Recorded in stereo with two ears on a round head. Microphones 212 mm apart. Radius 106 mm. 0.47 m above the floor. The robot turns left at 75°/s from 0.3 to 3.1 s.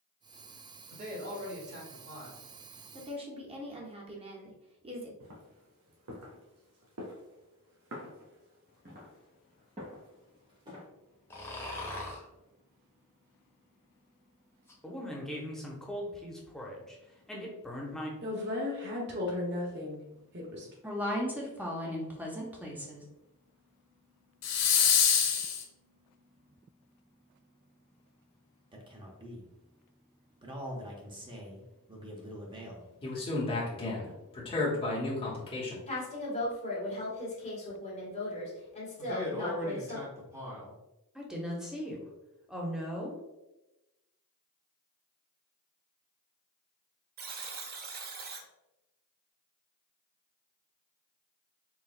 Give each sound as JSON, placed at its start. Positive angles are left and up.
{"t": 0.9, "sound": "a man speaking", "azimuth_deg": -35, "distance_m": 1.3}
{"t": 3.0, "sound": "a woman speaking", "side_deg": -20, "distance_m": 0.7}
{"t": 5.2, "sound": "footsteps", "side_deg": -60, "distance_m": 1.7}
{"t": 11.3, "sound": "snoring", "side_deg": 10, "distance_m": 0.9}
{"t": 14.8, "sound": "a man speaking", "side_deg": 0, "distance_m": 0.7}
{"t": 18.2, "sound": "a woman speaking", "side_deg": -50, "distance_m": 1.2}
{"t": 20.8, "sound": "a woman speaking", "side_deg": -5, "distance_m": 0.7}
{"t": 24.4, "sound": "a hiss", "side_deg": 75, "distance_m": 0.8}
{"t": 28.7, "sound": "a man speaking", "side_deg": -20, "distance_m": 0.8}
{"t": 33.0, "sound": "a man speaking", "side_deg": 25, "distance_m": 1.1}
{"t": 35.9, "sound": "a woman speaking", "side_deg": 30, "distance_m": 1.9}
{"t": 39.0, "sound": "a man speaking", "side_deg": -10, "distance_m": 1.1}
{"t": 41.1, "sound": "a woman speaking", "side_deg": 0, "distance_m": 0.7}
{"t": 47.2, "sound": "a buzzer", "side_deg": -40, "distance_m": 0.6}